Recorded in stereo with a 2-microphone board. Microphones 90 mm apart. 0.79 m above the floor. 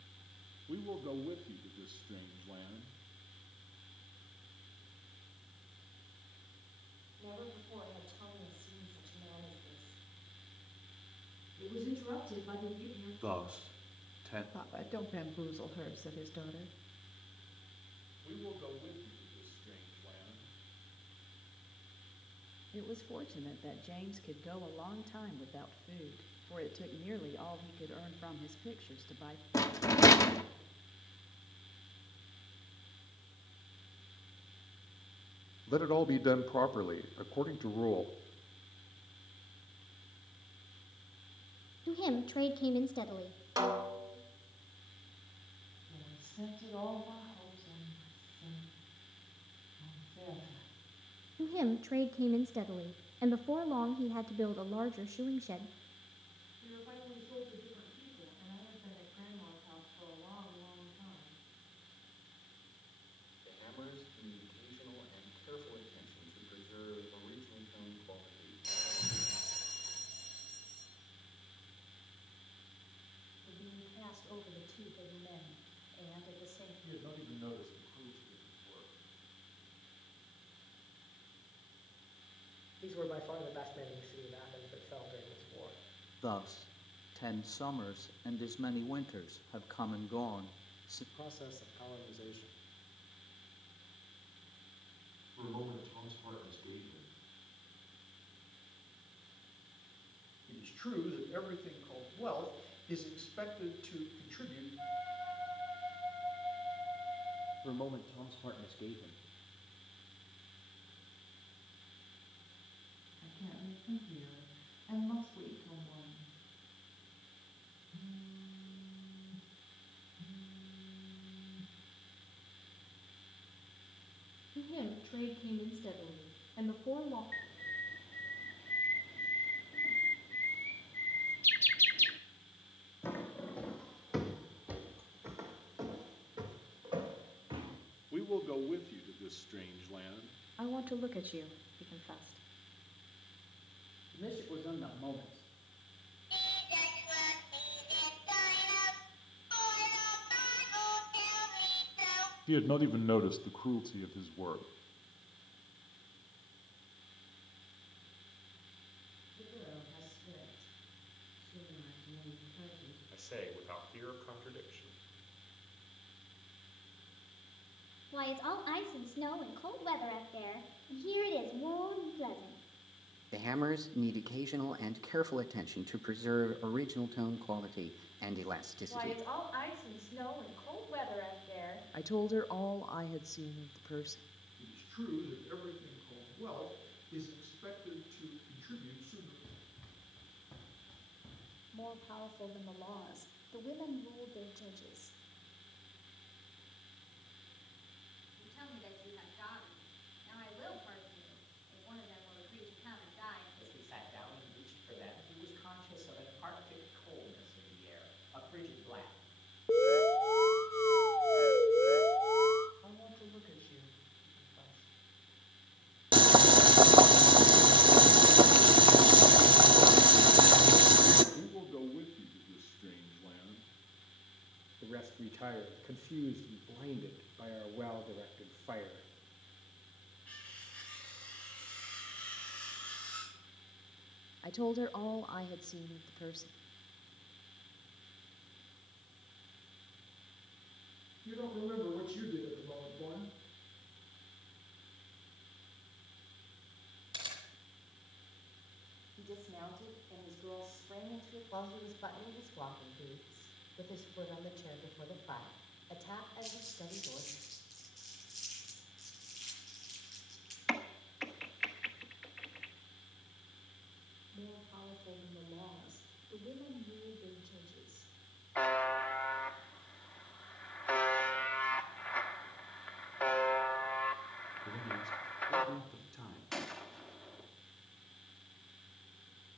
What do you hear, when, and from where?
0.7 s a man speaking: 60° right (ahead or behind), 1.0 m
7.2 s a woman speaking: 75° right (ahead or behind), 4 m
11.6 s a woman speaking: 20° right (ahead or behind), 9 m
13.2 s a man speaking: 15° right (ahead or behind), 1.6 m
14.5 s a woman speaking: 25° left (ahead or behind), 1.0 m
18.2 s a man speaking: 25° right (ahead or behind), 3.5 m
22.7 s a woman speaking: 10° left (ahead or behind), 1.2 m
29.5 s a rattle: 40° left (ahead or behind), 0.7 m
35.7 s a man speaking: 50° left (ahead or behind), 0.7 m
41.9 s a woman speaking: 55° left (ahead or behind), 1.0 m
43.6 s a snare drum: 50° right (ahead or behind), 1.9 m
45.9 s a woman speaking: 20° left (ahead or behind), 5 m
51.4 s a woman speaking: 35° right (ahead or behind), 0.6 m
56.6 s a woman speaking: 25° right (ahead or behind), 6.5 m
63.5 s a man speaking: 70° left (ahead or behind), 3.5 m
68.6 s a bell: centre (ahead or behind), 6.5 m
73.5 s a woman speaking: 35° left (ahead or behind), 3.5 m
76.8 s a man speaking: 50° right (ahead or behind), 5 m
82.8 s a man speaking: 15° left (ahead or behind), 3 m
86.2 s a man speaking: 40° left (ahead or behind), 0.7 m
91.1 s a man speaking: 70° left (ahead or behind), 1.9 m
95.4 s a man speaking: 80° right, 5.5 m
100.5 s a man speaking: 10° left (ahead or behind), 3.5 m
104.8 s a flute: 25° right (ahead or behind), 4 m
107.6 s a man speaking: 65° left (ahead or behind), 1.2 m
113.2 s a woman speaking: 15° left (ahead or behind), 6.5 m
117.9 s a phone buzzing: 45° right (ahead or behind), 7.5 m
124.5 s a woman speaking: 60° left (ahead or behind), 1.8 m
127.3 s a bird: 25° left (ahead or behind), 0.6 m
133.0 s footsteps: 25° left (ahead or behind), 1.4 m; by 137.8 s 65° right (ahead or behind), 2.5 m
138.1 s a man speaking: 5° right (ahead or behind), 1.2 m
140.6 s a woman speaking: 20° right (ahead or behind), 1.1 m
144.1 s a man speaking: 25° left (ahead or behind), 2 m
146.3 s singing: 55° left (ahead or behind), 0.9 m
152.5 s a man speaking: 60° left (ahead or behind), 0.8 m
159.3 s a woman speaking: 10° left (ahead or behind), 8.5 m
163.1 s a man speaking: centre (ahead or behind), 2.5 m
168.1 s a woman speaking: 65° left (ahead or behind), 1.9 m
173.3 s a man speaking: 45° right (ahead or behind), 0.7 m
178.9 s a woman speaking: 30° left (ahead or behind), 4 m
181.9 s a woman speaking: 40° left (ahead or behind), 0.6 m
184.6 s a man speaking: 30° right (ahead or behind), 6.5 m
189.4 s running footsteps: 15° left (ahead or behind), 5 m; by 191.6 s 25° left (ahead or behind), 6 m
191.7 s a woman speaking: 45° left (ahead or behind), 2.0 m
198.4 s a woman speaking: 10° left (ahead or behind), 6.5 m
203.6 s a man speaking: 5° right (ahead or behind), 7 m
209.7 s an alarm: 30° left (ahead or behind), 0.5 m
212.8 s a woman speaking: 15° left (ahead or behind), 4 m
216.1 s boiling: 65° right (ahead or behind), 0.7 m
221.3 s a man speaking: 30° left (ahead or behind), 1.3 m
224.8 s a man speaking: 35° right (ahead or behind), 1.1 m
230.3 s cutlery clinking: 15° left (ahead or behind), 4.5 m
234.4 s a woman speaking: 50° left (ahead or behind), 0.7 m
241.2 s a woman speaking: 15° right (ahead or behind), 8 m
247.1 s a camera shutter: 75° right (ahead or behind), 4 m
249.2 s a woman speaking: 35° right (ahead or behind), 2 m
251.5 s a woman speaking: 50° left (ahead or behind), 3.5 m
256.4 s crumpling: centre (ahead or behind), 7.5 m
260.7 s a crack: centre (ahead or behind), 1.1 m
264.3 s a woman speaking: 70° right (ahead or behind), 3.5 m
268.6 s a buzzer: 20° left (ahead or behind), 1.1 m
274.6 s a man speaking: 5° left (ahead or behind), 1.9 m
276.5 s a gunshot: 5° left (ahead or behind), 1.1 m